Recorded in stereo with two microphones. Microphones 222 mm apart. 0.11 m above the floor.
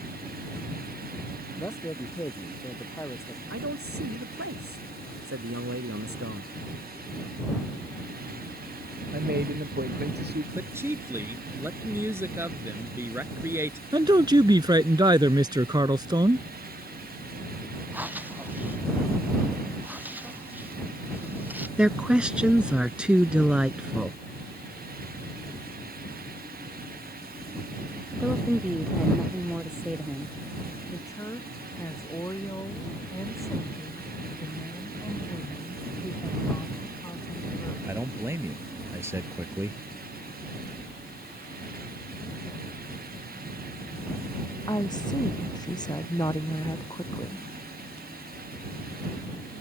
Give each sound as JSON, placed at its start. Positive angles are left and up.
{"t": 1.6, "sound": "a man speaking", "side_deg": 10}
{"t": 3.5, "sound": "a man speaking", "side_deg": -80}
{"t": 9.1, "sound": "a man speaking", "side_deg": -45}
{"t": 10.5, "sound": "a man speaking", "side_deg": -10}
{"t": 13.9, "sound": "a man speaking", "side_deg": -20}
{"t": 17.9, "sound": "breathing", "side_deg": -5}
{"t": 21.8, "sound": "a woman speaking", "side_deg": -5}
{"t": 28.2, "sound": "a woman speaking", "side_deg": -5}
{"t": 30.9, "sound": "a woman speaking", "side_deg": 15}
{"t": 37.9, "sound": "a man speaking", "side_deg": -10}
{"t": 44.7, "sound": "a woman speaking", "side_deg": 20}